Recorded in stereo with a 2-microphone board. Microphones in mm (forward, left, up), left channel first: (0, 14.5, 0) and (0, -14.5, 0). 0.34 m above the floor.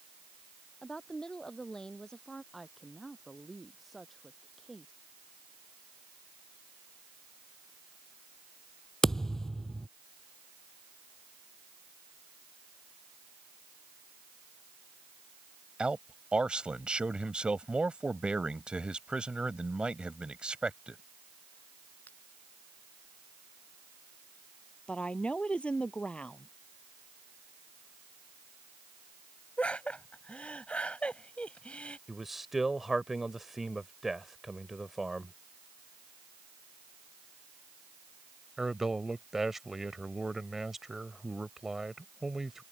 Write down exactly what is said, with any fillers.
About the middle of the lane was a farm. I cannot believe such was the case. Alp Arslan showed himself more forbearing to his prisoner than might have been expected. But I know it is in the ground. He was still harping on the theme of death coming to the farm. Arabella looked bashfully at her lord and master, who replied, only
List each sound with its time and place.
0.8 s a woman speaking: 25° left (ahead or behind); by 2.4 s 20° left (ahead or behind)
2.5 s a woman speaking: centre (ahead or behind)
9.0 s a thud: 15° left (ahead or behind)
15.8 s a man speaking: 35° right (ahead or behind)
22.1 s a finger snap: 75° left (ahead or behind)
24.9 s a woman speaking: 40° left (ahead or behind)
29.6 s laughter: 45° left (ahead or behind)
32.1 s a man speaking: 10° right (ahead or behind)
38.6 s a man speaking: 10° right (ahead or behind)